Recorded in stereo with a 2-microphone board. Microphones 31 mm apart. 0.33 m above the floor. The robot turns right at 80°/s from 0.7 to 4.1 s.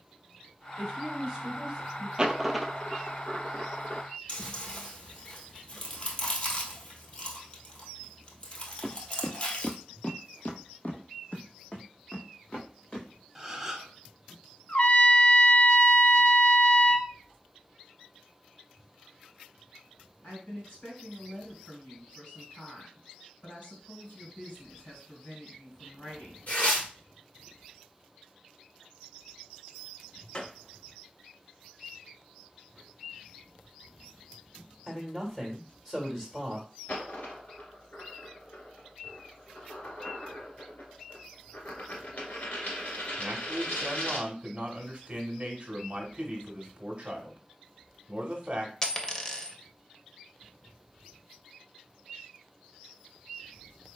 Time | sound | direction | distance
0.8 | a woman speaking | 20° right (ahead or behind) | 1.5 m
2.2 | a dropped coin | 30° right (ahead or behind) | 0.7 m
4.3 | chewing | 40° left (ahead or behind) | 1.3 m
8.8 | footsteps | 20° left (ahead or behind) | 0.6 m
13.3 | a gasp | 10° right (ahead or behind) | 0.7 m
14.7 | a trumpet | 40° left (ahead or behind) | 0.5 m
20.2 | a woman speaking | 50° left (ahead or behind) | 2.5 m
26.5 | tearing paper | 55° left (ahead or behind) | 2.5 m
30.3 | a gunshot | 35° left (ahead or behind) | 0.5 m
34.9 | a man speaking | 10° left (ahead or behind) | 1.3 m
36.9 | a dropped coin | 65° left (ahead or behind) | 1.9 m
43.2 | a man speaking | 35° right (ahead or behind) | 1.1 m
48.8 | a dropped coin | 20° left (ahead or behind) | 0.5 m